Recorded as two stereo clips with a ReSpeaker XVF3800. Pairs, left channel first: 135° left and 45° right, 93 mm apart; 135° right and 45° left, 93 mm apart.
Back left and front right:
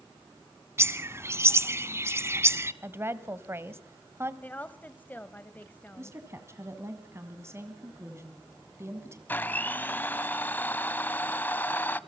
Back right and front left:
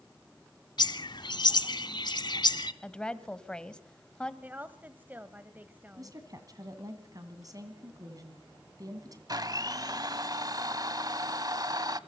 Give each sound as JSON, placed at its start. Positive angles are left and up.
{"t": 0.8, "sound": "a bird", "azimuth_deg": -105, "distance_m": 0.9}
{"t": 2.8, "sound": "a woman speaking", "azimuth_deg": -65, "distance_m": 1.2}
{"t": 4.4, "sound": "a woman speaking", "azimuth_deg": 90, "distance_m": 1.0}
{"t": 6.0, "sound": "a woman speaking", "azimuth_deg": 5, "distance_m": 2.0}
{"t": 9.3, "sound": "a blender", "azimuth_deg": 70, "distance_m": 0.7}